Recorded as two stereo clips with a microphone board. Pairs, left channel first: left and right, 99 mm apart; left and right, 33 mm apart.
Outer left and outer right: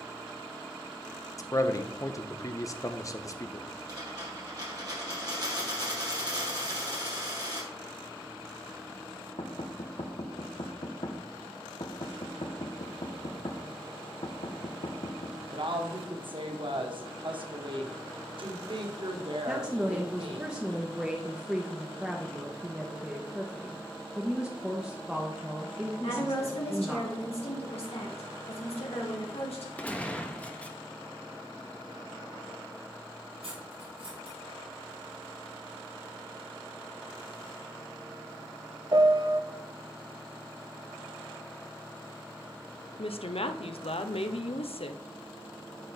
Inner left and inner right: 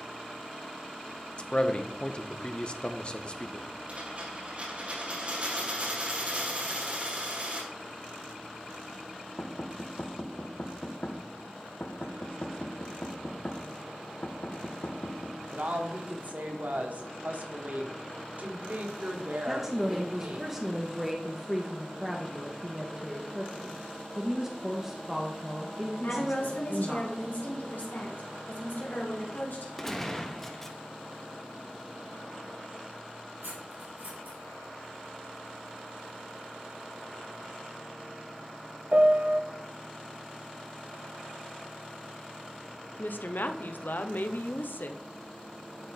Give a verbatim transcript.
Its brevity pointed the previous dumbness of the speaker. All he could say was, huskily, Maximilian was personally great and free from the gravity of premeditated perfidy, but he was coarse, volatile, inconsistent, Adam rose from his chair with an instinct of respect as Mister Irwin approached him. Mister Matthews, lad, maybe you was sick.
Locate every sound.
1.4 s a man speaking: 35° left (ahead or behind), 0.7 m
3.9 s a dropped coin: 40° right (ahead or behind), 4.5 m
9.4 s knocking: 75° left (ahead or behind), 1.0 m
15.5 s a woman speaking: 60° right (ahead or behind), 1.4 m
19.5 s a woman speaking: 5° right (ahead or behind), 0.9 m
26.0 s a woman speaking: 80° left, 2 m
29.8 s a gunshot: 15° left (ahead or behind), 0.8 m
33.4 s cutlery clinking: 80° right, 5 m
38.9 s a piano: 45° right (ahead or behind), 0.7 m
43.0 s a woman speaking: 75° left (ahead or behind), 0.6 m